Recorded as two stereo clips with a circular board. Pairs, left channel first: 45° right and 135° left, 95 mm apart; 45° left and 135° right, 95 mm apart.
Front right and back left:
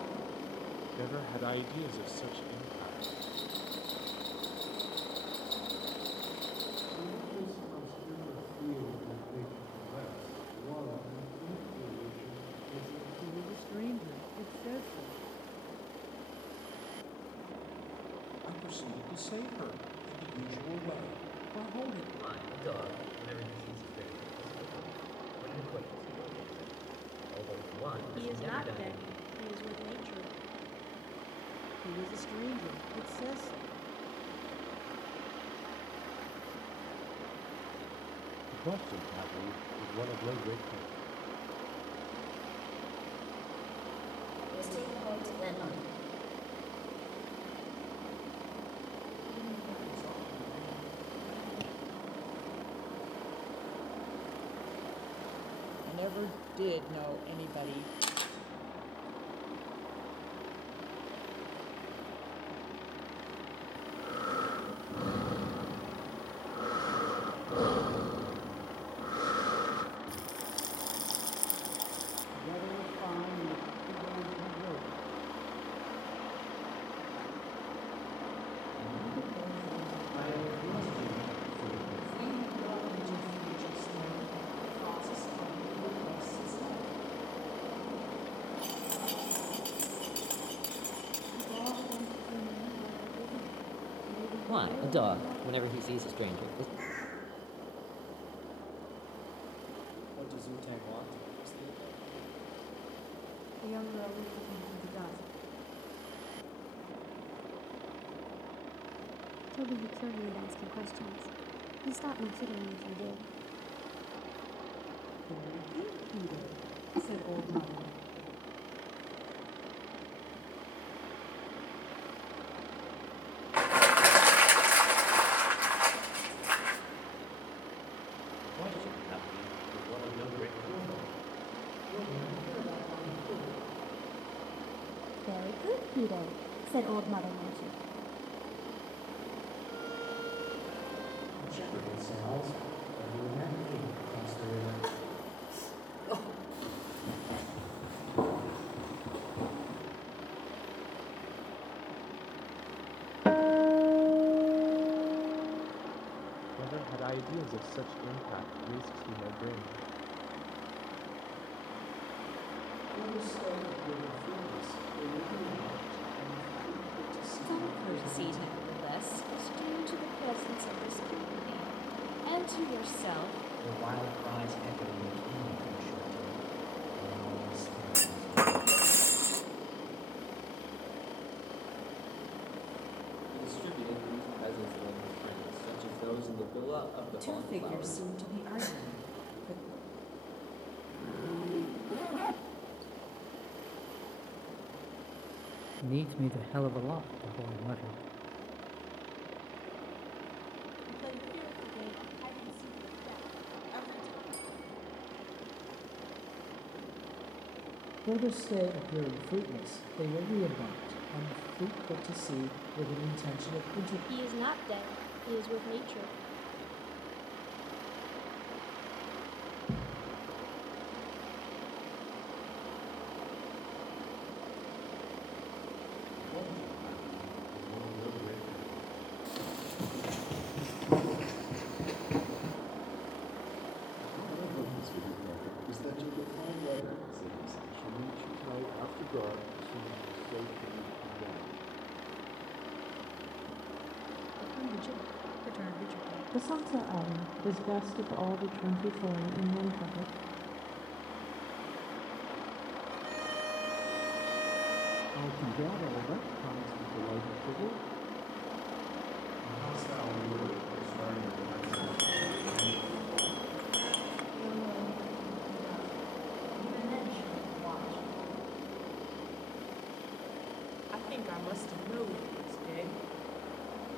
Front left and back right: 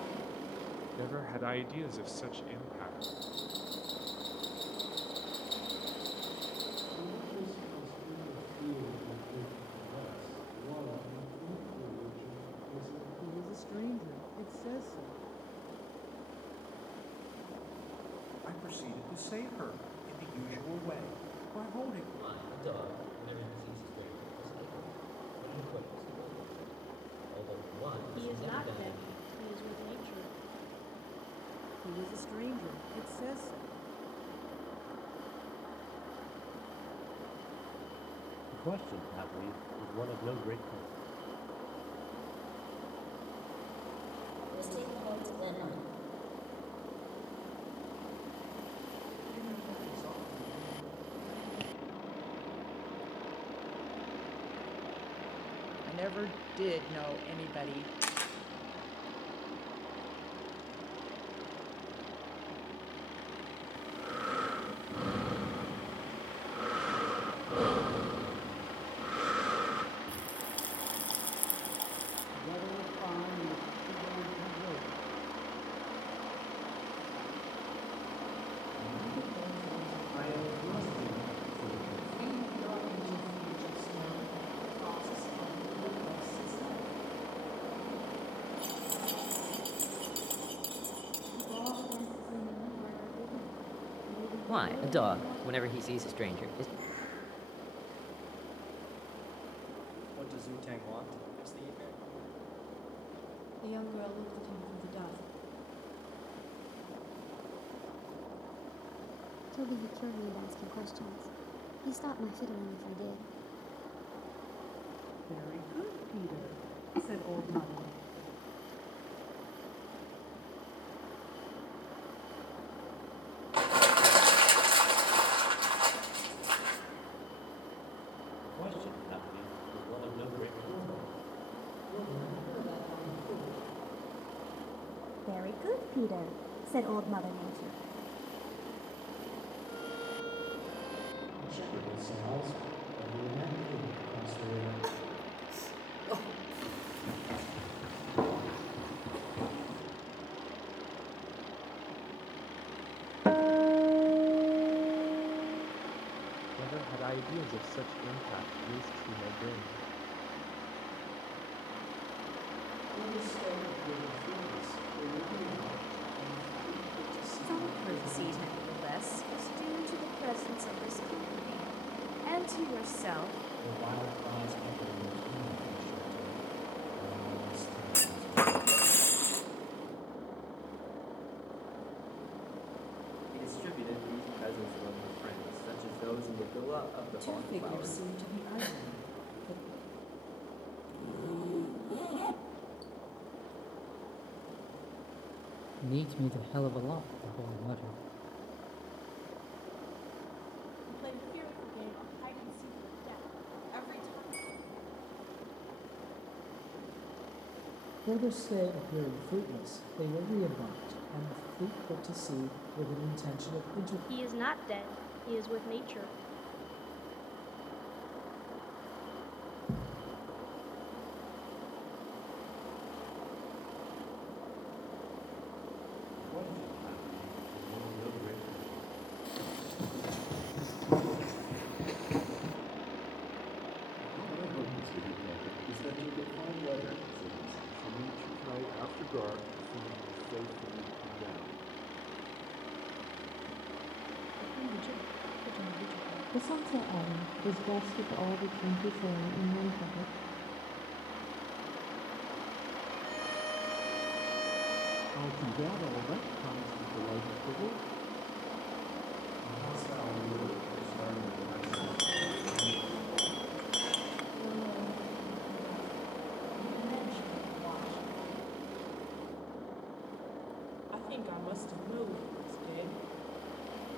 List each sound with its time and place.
1.0 s a man speaking: 95° right, 0.6 m; by 2.9 s 30° right, 1.2 m
3.0 s a bell: 30° left, 3.5 m
7.0 s a man speaking: 115° right, 4 m
13.2 s a woman speaking: 20° left, 0.6 m
18.4 s a man speaking: 25° right, 2.5 m
22.2 s a man speaking: 110° right, 7 m
28.1 s a woman speaking: 40° left, 1.0 m
31.8 s a woman speaking: 80° right, 0.8 m
38.5 s a man speaking: 95° left, 0.8 m
44.5 s a woman speaking: 120° right, 7 m
49.3 s a woman speaking: 55° right, 7.5 m
51.6 s tapping: 115° left, 1.0 m
55.9 s a woman speaking: 140° left, 0.7 m
58.0 s a camera shutter: 20° right, 1.4 m
63.8 s breathing: 55° right, 1.4 m
70.1 s a pop: 25° right, 0.9 m
72.3 s a man speaking: 5° right, 1.3 m
78.8 s a man speaking: 70° right, 3.5 m
80.1 s a man speaking: 10° right, 5 m
82.0 s a woman speaking: 60° right, 10 m
88.6 s cutlery clinking: 120° right, 5.5 m
91.2 s a woman speaking: straight ahead, 3 m
94.5 s a man speaking: 135° left, 0.7 m
96.8 s a bird: 130° right, 5 m
100.2 s a man speaking: 55° right, 3 m
103.6 s a woman speaking: 20° left, 1.6 m
109.5 s a woman speaking: 85° left, 0.5 m
115.3 s a woman speaking: 30° right, 1.7 m
117.0 s a rattle: 100° left, 0.9 m
123.5 s crushing: 155° right, 1.4 m
128.4 s a man speaking: 40° left, 3 m
130.6 s a man speaking: 60° left, 6.5 m
135.3 s a woman speaking: 175° left, 1.0 m
139.7 s a violin: 5° left, 2 m
141.4 s a man speaking: 95° right, 4.5 m
144.8 s crying: 95° right, 1.8 m
146.5 s running footsteps: 50° right, 6 m; by 149.8 s 15° right, 4.5 m
153.2 s a guitar: 160° right, 1.1 m
156.6 s a man speaking: 5° right, 0.5 m
162.9 s a man speaking: 80° right, 4.5 m
167.4 s a woman speaking: 70° right, 1.6 m
173.6 s a man speaking: 125° right, 4 m
177.9 s a clunk: 95° left, 0.5 m
183.3 s a man speaking: 20° right, 2.5 m
187.1 s a woman speaking: 50° left, 3 m
188.6 s a gasp: 20° right, 1.7 m
190.9 s a zipper: 30° left, 0.8 m
195.8 s a man speaking: 65° left, 0.7 m
200.9 s a woman speaking: straight ahead, 2 m
204.3 s a bell: 25° right, 5.5 m
208.1 s a man speaking: 160° right, 1.2 m
214.1 s a woman speaking: 120° left, 1.0 m
219.7 s a thud: 160° left, 1.1 m
226.2 s a man speaking: 75° right, 3.5 m
229.2 s running footsteps: 45° left, 3.5 m; by 232.6 s 95° right, 1.7 m
234.0 s a man speaking: 25° right, 4 m
237.7 s a man speaking: 160° left, 1.2 m
244.4 s a woman speaking: 130° right, 1.1 m
246.3 s a woman speaking: 55° left, 0.9 m
252.9 s a violin: 85° left, 3 m
255.1 s a woman speaking: 10° right, 1.2 m
259.4 s a man speaking: 35° left, 9 m
261.6 s a clink: 155° left, 0.8 m
264.3 s a woman speaking: 55° left, 9 m
266.5 s a woman speaking: 60° left, 6 m
270.9 s a woman speaking: 140° right, 2.5 m